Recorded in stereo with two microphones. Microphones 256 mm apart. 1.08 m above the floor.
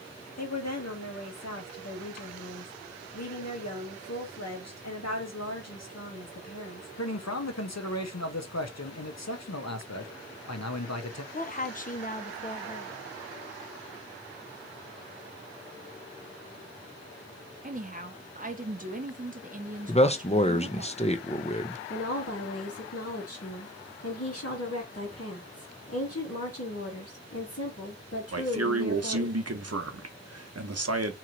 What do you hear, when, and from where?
0.4 s a woman speaking: 85° left, 1.8 m
7.0 s a man speaking: 85° left, 0.8 m
11.3 s a woman speaking: 35° left (ahead or behind), 0.5 m
17.6 s a woman speaking: 30° right (ahead or behind), 0.7 m
19.9 s a man speaking: 25° left (ahead or behind), 0.6 m
21.9 s a woman speaking: 65° left (ahead or behind), 1.9 m
28.3 s a man speaking: 70° right (ahead or behind), 0.8 m